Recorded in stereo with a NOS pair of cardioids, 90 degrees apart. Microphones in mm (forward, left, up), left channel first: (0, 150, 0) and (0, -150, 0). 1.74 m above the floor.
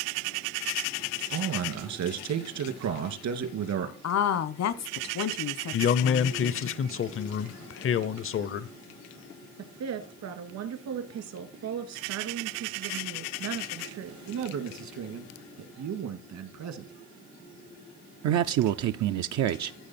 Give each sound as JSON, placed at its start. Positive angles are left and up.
{"t": 1.3, "sound": "a man speaking", "azimuth_deg": -70, "distance_m": 2.0}
{"t": 4.0, "sound": "a woman speaking", "azimuth_deg": 60, "distance_m": 1.0}
{"t": 5.7, "sound": "a man speaking", "azimuth_deg": 45, "distance_m": 0.7}
{"t": 9.6, "sound": "a woman speaking", "azimuth_deg": -65, "distance_m": 2.0}
{"t": 14.3, "sound": "a man speaking", "azimuth_deg": -70, "distance_m": 1.9}
{"t": 18.2, "sound": "a man speaking", "azimuth_deg": -65, "distance_m": 0.6}